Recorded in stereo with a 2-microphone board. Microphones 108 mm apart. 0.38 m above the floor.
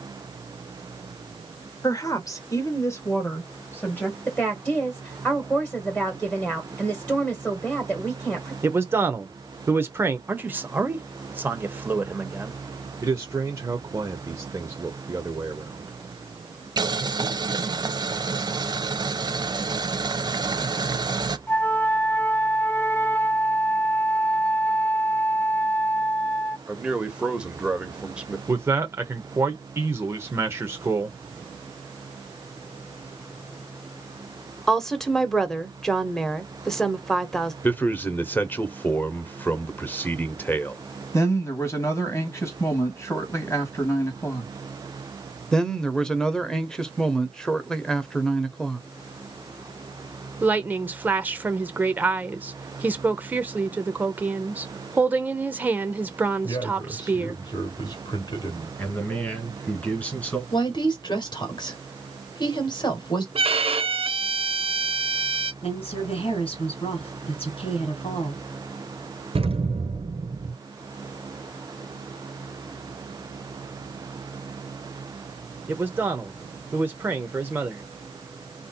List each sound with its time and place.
1.8 s a woman speaking: 30° left (ahead or behind), 1.0 m; by 4.2 s 15° left (ahead or behind), 1.9 m
4.3 s a woman speaking: 10° left (ahead or behind), 1.6 m
8.6 s a man speaking: 20° right (ahead or behind), 0.8 m
10.3 s a man speaking: 20° right (ahead or behind), 1.2 m
13.0 s a man speaking: 25° right (ahead or behind), 0.9 m
16.8 s boiling: 40° right (ahead or behind), 0.7 m
21.5 s a flute: 20° left (ahead or behind), 0.5 m
26.7 s a man speaking: 10° right (ahead or behind), 1.4 m
28.5 s a man speaking: 25° right (ahead or behind), 0.9 m
34.7 s a woman speaking: 5° left (ahead or behind), 1.2 m
37.6 s a man speaking: 15° left (ahead or behind), 1.1 m
41.1 s a man speaking: 25° left (ahead or behind), 2 m
45.5 s a man speaking: 5° left (ahead or behind), 1.0 m
50.4 s a woman speaking: 15° right (ahead or behind), 0.8 m
56.4 s a man speaking: 40° left (ahead or behind), 1.7 m
58.8 s a man speaking: 15° left (ahead or behind), 3 m
60.5 s a woman speaking: 45° left (ahead or behind), 1.9 m
63.4 s a violin: 60° right (ahead or behind), 0.5 m
65.6 s a woman speaking: 60° left (ahead or behind), 2.5 m
69.3 s an explosion: 60° right (ahead or behind), 1.2 m
75.7 s a man speaking: 20° right (ahead or behind), 0.9 m